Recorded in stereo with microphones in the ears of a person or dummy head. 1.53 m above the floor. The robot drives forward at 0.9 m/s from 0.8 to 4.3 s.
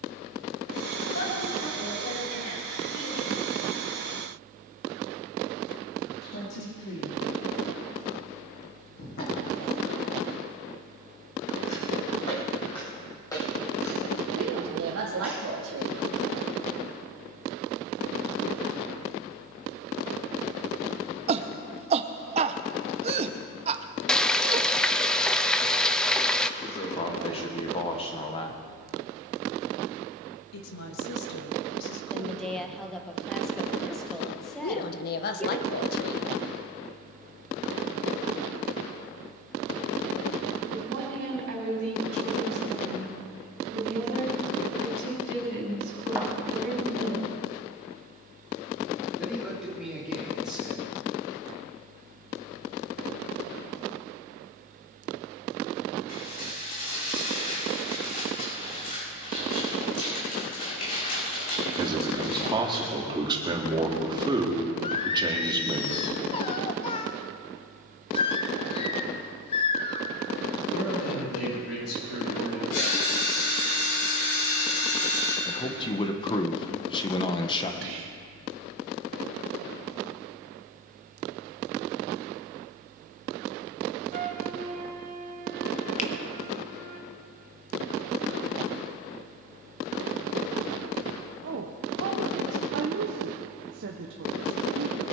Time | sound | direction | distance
1.1 | a woman speaking | 65° left (ahead or behind) | 4.5 m
6.2 | a woman speaking | 50° left (ahead or behind) | 2.5 m
9.0 | footsteps | 45° left (ahead or behind) | 6 m
14.3 | a woman speaking | 75° right (ahead or behind) | 2 m
21.3 | a shout | 30° right (ahead or behind) | 0.7 m
24.1 | frying | 10° left (ahead or behind) | 0.5 m
26.6 | a man speaking | 20° left (ahead or behind) | 1.4 m
30.5 | a woman speaking | 80° left | 2.5 m
32.1 | a woman speaking | 10° left (ahead or behind) | 1.6 m
34.6 | a woman speaking | 60° left (ahead or behind) | 1.2 m
40.7 | a woman speaking | 65° right (ahead or behind) | 4.5 m
46.1 | a thud | 5° right (ahead or behind) | 3 m
49.2 | a man speaking | 10° right (ahead or behind) | 3 m
56.1 | dishes clattering | 35° left (ahead or behind) | 5.5 m
61.8 | a man speaking | 20° right (ahead or behind) | 2.5 m
64.8 | singing | 35° left (ahead or behind) | 0.9 m
70.7 | a man speaking | 80° left | 6.5 m
72.7 | a drill | 75° left (ahead or behind) | 6.5 m
75.5 | a man speaking | 35° left (ahead or behind) | 1.1 m
77.8 | whispering | 70° right (ahead or behind) | 1.7 m
84.1 | a flute | 40° right (ahead or behind) | 2 m
86.0 | a finger snap | 40° left (ahead or behind) | 1.1 m
91.4 | a woman speaking | 65° right (ahead or behind) | 1.0 m